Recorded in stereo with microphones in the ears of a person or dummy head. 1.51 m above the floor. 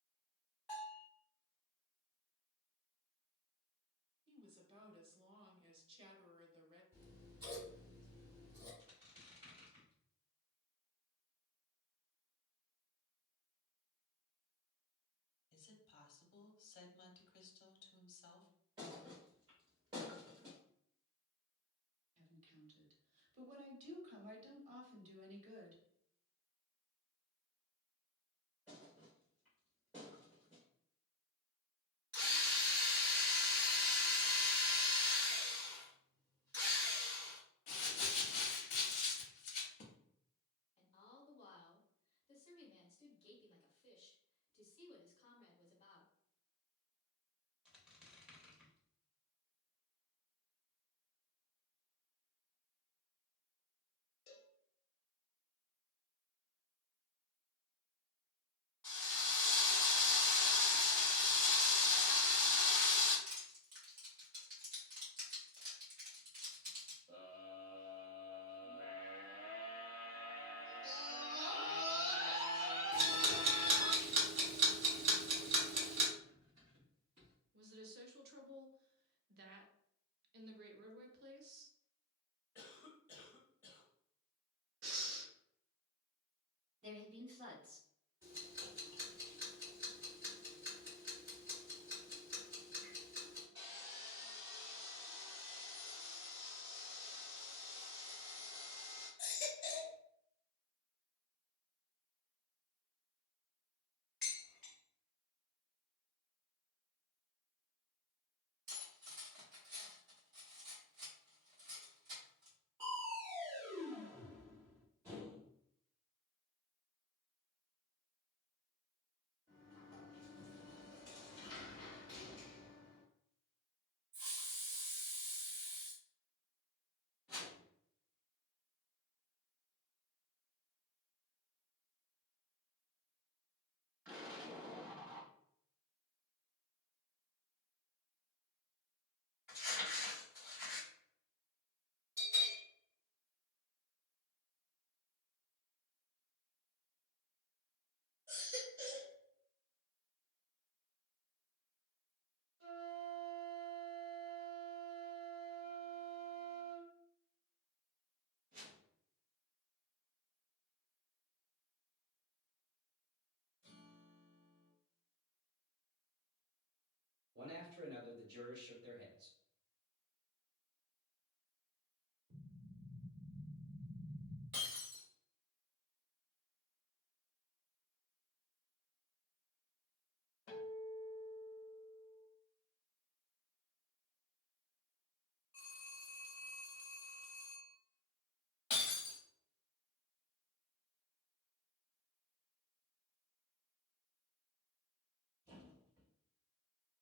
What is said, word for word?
He was about as long as Chatterer the Red. Is it possible? Said Monte Cristo to himself. Haven't counted. But when I do come, I don't often do any good. The survey man stood gaping like a fish to see what his comrade was about. That in the Great Roadway Place? There had been floods. One after another, the jurors shook their heads.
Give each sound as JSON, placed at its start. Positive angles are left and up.
{"t": 0.7, "sound": "a bell", "side_deg": 5, "distance_m": 1.4}
{"t": 4.3, "sound": "a woman speaking", "side_deg": -30, "distance_m": 0.7}
{"t": 6.9, "sound": "scissors", "side_deg": -30, "distance_m": 1.5}
{"t": 8.8, "sound": "a squeak", "side_deg": -15, "distance_m": 1.3}
{"t": 15.5, "sound": "a woman speaking", "side_deg": 65, "distance_m": 0.8}
{"t": 18.8, "sound": "a thud", "side_deg": -30, "distance_m": 1.0}
{"t": 22.2, "sound": "a woman speaking", "side_deg": -45, "distance_m": 0.8}
{"t": 28.7, "sound": "a thud", "side_deg": -10, "distance_m": 0.9}
{"t": 32.1, "sound": "a drill", "side_deg": -25, "distance_m": 0.9}
{"t": 37.7, "sound": "crumpling", "side_deg": 45, "distance_m": 0.8}
{"t": 40.8, "sound": "a woman speaking", "side_deg": 35, "distance_m": 0.9}
{"t": 47.6, "sound": "a squeak", "side_deg": -5, "distance_m": 0.6}
{"t": 54.3, "sound": "a cowbell", "side_deg": 30, "distance_m": 0.7}
{"t": 58.8, "sound": "a drill", "side_deg": 10, "distance_m": 1.4}
{"t": 63.3, "sound": "crushing", "side_deg": -50, "distance_m": 0.9}
{"t": 67.1, "sound": "a scream", "side_deg": -25, "distance_m": 1.1}
{"t": 72.9, "sound": "ticking", "side_deg": -45, "distance_m": 0.7}
{"t": 76.2, "sound": "cutlery clinking", "side_deg": -40, "distance_m": 1.1}
{"t": 77.5, "sound": "a woman speaking", "side_deg": -60, "distance_m": 0.6}
{"t": 82.5, "sound": "a cough", "side_deg": 15, "distance_m": 1.0}
{"t": 84.8, "sound": "breathing", "side_deg": -70, "distance_m": 0.6}
{"t": 86.8, "sound": "a woman speaking", "side_deg": -40, "distance_m": 1.1}
{"t": 88.2, "sound": "ticking", "side_deg": -20, "distance_m": 1.6}
{"t": 93.5, "sound": "sawing", "side_deg": -20, "distance_m": 1.1}
{"t": 99.2, "sound": "a baby crying", "side_deg": 30, "distance_m": 0.6}
{"t": 104.2, "sound": "dishes clattering", "side_deg": 5, "distance_m": 1.7}
{"t": 108.7, "sound": "cutlery clinking", "side_deg": -50, "distance_m": 0.9}
{"t": 112.8, "sound": "crushing", "side_deg": -20, "distance_m": 1.6}
{"t": 119.5, "sound": "a sliding door", "side_deg": -40, "distance_m": 1.6}
{"t": 124.1, "sound": "a hiss", "side_deg": -60, "distance_m": 0.6}
{"t": 127.3, "sound": "a whoosh", "side_deg": 0, "distance_m": 1.2}
{"t": 134.1, "sound": "an explosion", "side_deg": -15, "distance_m": 0.9}
{"t": 139.5, "sound": "crumpling", "side_deg": 0, "distance_m": 1.7}
{"t": 142.2, "sound": "a bell", "side_deg": -15, "distance_m": 1.6}
{"t": 148.3, "sound": "a baby crying", "side_deg": -15, "distance_m": 1.5}
{"t": 152.6, "sound": "a flute", "side_deg": -60, "distance_m": 0.8}
{"t": 158.5, "sound": "a whoosh", "side_deg": -45, "distance_m": 0.8}
{"t": 163.6, "sound": "a guitar", "side_deg": -40, "distance_m": 1.7}
{"t": 167.3, "sound": "a man speaking", "side_deg": -70, "distance_m": 0.9}
{"t": 172.3, "sound": "an explosion", "side_deg": -60, "distance_m": 0.8}
{"t": 174.5, "sound": "breaking glass", "side_deg": -55, "distance_m": 1.4}
{"t": 180.5, "sound": "a guitar", "side_deg": 45, "distance_m": 0.9}
{"t": 185.5, "sound": "a phone ringing", "side_deg": -10, "distance_m": 1.4}
{"t": 188.7, "sound": "breaking glass", "side_deg": 25, "distance_m": 1.0}
{"t": 195.4, "sound": "a thud", "side_deg": -20, "distance_m": 1.8}